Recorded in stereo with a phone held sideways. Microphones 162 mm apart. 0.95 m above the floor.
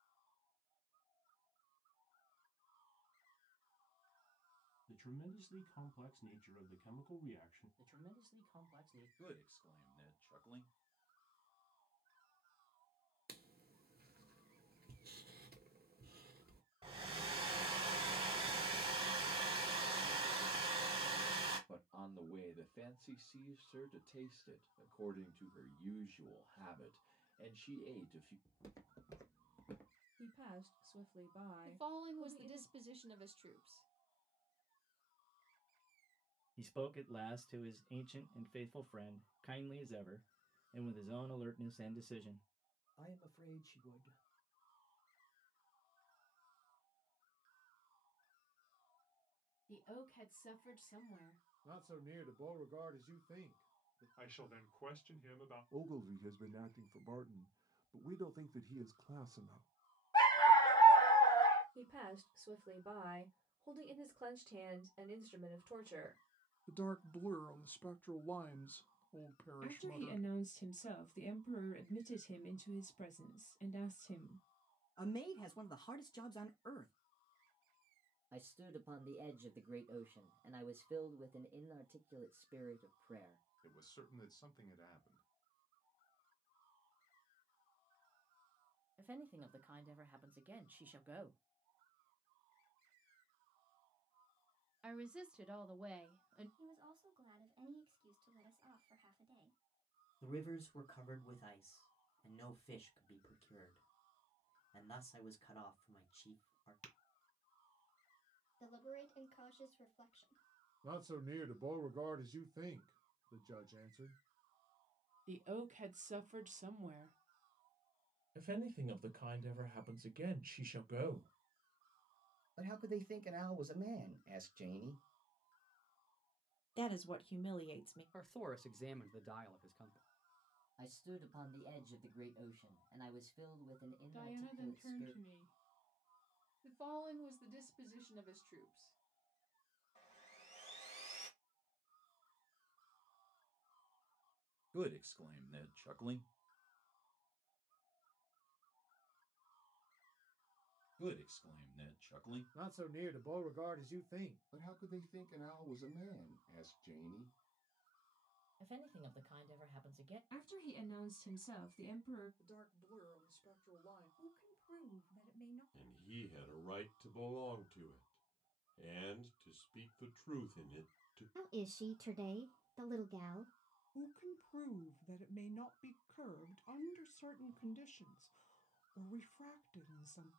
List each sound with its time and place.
4.9 s a man speaking: 45° left (ahead or behind), 1.6 m
7.8 s a man speaking: 30° right (ahead or behind), 1.2 m
9.2 s a man speaking: 10° left (ahead or behind), 1.0 m
13.3 s writing: 75° right (ahead or behind), 0.7 m
16.8 s a hair dryer: 30° right (ahead or behind), 1.4 m
21.7 s a man speaking: 10° left (ahead or behind), 0.9 m
28.4 s footsteps: 20° left (ahead or behind), 1.3 m; by 29.9 s 10° left (ahead or behind), 1.2 m
30.2 s a woman speaking: 30° right (ahead or behind), 0.8 m
31.6 s a woman speaking: 35° right (ahead or behind), 0.7 m
36.6 s a man speaking: 5° left (ahead or behind), 0.5 m
43.0 s a man speaking: 20° left (ahead or behind), 0.9 m
49.7 s a woman speaking: 55° left (ahead or behind), 1.3 m
51.6 s a man speaking: 25° right (ahead or behind), 0.6 m
54.2 s a man speaking: 5° left (ahead or behind), 1.2 m
55.7 s a man speaking: 25° right (ahead or behind), 0.6 m
60.1 s a dog barking: 25° left (ahead or behind), 0.8 m
61.8 s a woman speaking: 25° right (ahead or behind), 1.2 m
66.7 s a woman speaking: 10° left (ahead or behind), 0.5 m
69.6 s a woman speaking: 50° left (ahead or behind), 1.2 m
75.0 s a man speaking: 25° left (ahead or behind), 0.7 m
78.3 s a man speaking: 15° right (ahead or behind), 0.7 m
83.6 s a man speaking: 25° left (ahead or behind), 1.0 m
89.0 s a woman speaking: 10° right (ahead or behind), 0.9 m
94.8 s a woman speaking: 5° right (ahead or behind), 0.7 m
96.6 s a woman speaking: 30° right (ahead or behind), 1.4 m
100.2 s a man speaking: 40° left (ahead or behind), 1.4 m
106.8 s tapping: 45° left (ahead or behind), 1.6 m
108.6 s a woman speaking: 40° left (ahead or behind), 1.6 m
110.8 s a man speaking: 25° right (ahead or behind), 0.7 m
115.3 s a woman speaking: 50° right (ahead or behind), 0.7 m
118.3 s a woman speaking: 65° right (ahead or behind), 0.9 m
122.6 s a man speaking: 65° right (ahead or behind), 1.0 m
126.8 s a woman speaking: 35° left (ahead or behind), 0.6 m
128.1 s a man speaking: 5° left (ahead or behind), 0.7 m
130.8 s a man speaking: 25° right (ahead or behind), 1.5 m
134.1 s a woman speaking: 50° left (ahead or behind), 1.2 m
136.6 s a woman speaking: 15° right (ahead or behind), 1.1 m
139.9 s sawing: 45° left (ahead or behind), 1.6 m
144.7 s a man speaking: 15° right (ahead or behind), 0.7 m
151.0 s a man speaking: 45° left (ahead or behind), 1.5 m
152.6 s a man speaking: 20° right (ahead or behind), 0.6 m
154.5 s a man speaking: 25° left (ahead or behind), 1.6 m
158.6 s a woman speaking: 40° right (ahead or behind), 1.1 m
160.3 s a woman speaking: 30° left (ahead or behind), 1.6 m
162.4 s a woman speaking: 30° left (ahead or behind), 1.3 m
164.2 s a woman speaking: 65° left (ahead or behind), 1.1 m
165.7 s a man speaking: 35° left (ahead or behind), 1.6 m
171.3 s a woman speaking: 20° right (ahead or behind), 0.6 m
173.9 s a woman speaking: 50° left (ahead or behind), 0.7 m